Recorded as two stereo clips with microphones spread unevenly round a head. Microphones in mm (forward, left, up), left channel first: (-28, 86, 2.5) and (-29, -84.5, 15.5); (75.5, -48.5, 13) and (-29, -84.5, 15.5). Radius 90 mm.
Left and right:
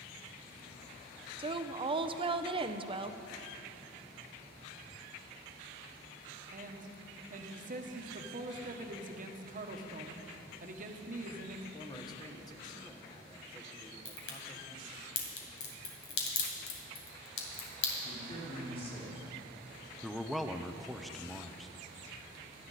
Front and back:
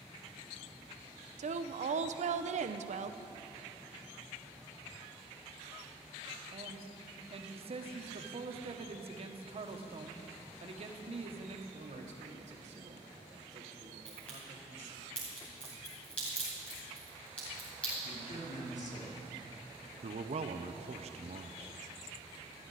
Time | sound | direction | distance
1.4 | a woman speaking | 150° right | 0.7 m
6.5 | a man speaking | 135° right | 1.2 m
11.7 | a man speaking | 155° left | 1.3 m
14.1 | a crack | 105° left | 2.5 m
18.0 | a man speaking | 25° left | 4.5 m
20.0 | a man speaking | 175° left | 0.7 m